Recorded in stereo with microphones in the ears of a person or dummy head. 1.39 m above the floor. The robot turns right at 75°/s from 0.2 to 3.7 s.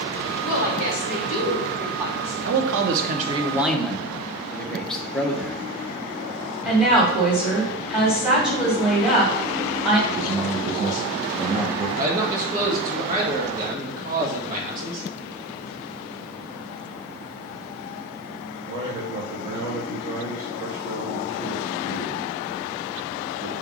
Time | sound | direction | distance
0.4 | a woman speaking | 70° left | 2 m
2.4 | a man speaking | 95° right | 1.0 m
6.7 | a woman speaking | centre (ahead or behind) | 2 m
10.1 | a man speaking | 10° right (ahead or behind) | 1.0 m
12.0 | a man speaking | 45° right (ahead or behind) | 1.8 m
18.7 | a man speaking | 25° right (ahead or behind) | 1.5 m